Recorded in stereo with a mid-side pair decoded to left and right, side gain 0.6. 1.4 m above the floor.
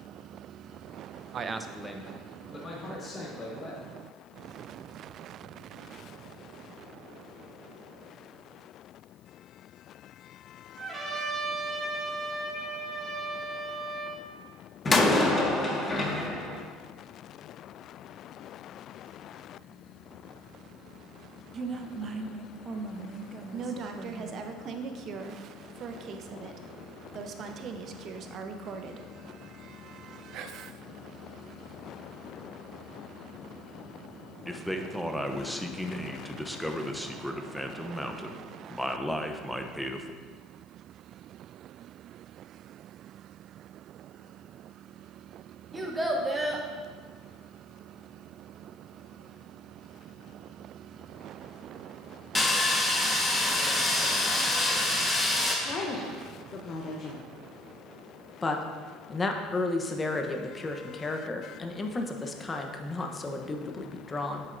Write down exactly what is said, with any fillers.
I asked Lynn, but my heart sank like lead. Do not mind No doctor has ever claimed a cure for a case of it, though spontaneous cures are recorded. If they thought I was seeking aid to discover the secret of Phantom Mountain, my life might pay the fool. You go, girl. But, in that early severity of the Puritan character, an inference of this kind could not so indubitably be drawn.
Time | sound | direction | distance
1.3 | a man speaking | 50° right | 0.6 m
10.8 | a trumpet | 25° right | 2.5 m
14.8 | a door slam | 25° left | 1.6 m
21.5 | a woman speaking | 35° right | 0.8 m
23.5 | a woman speaking | 50° right | 0.9 m
30.3 | whispering | 65° right | 0.8 m
34.5 | a man speaking | straight ahead | 0.8 m
45.7 | a child speaking | 15° right | 1.6 m
52.4 | sawing | 15° left | 1.5 m
55.6 | a woman speaking | 45° left | 1.0 m
58.4 | a woman speaking | 25° left | 1.0 m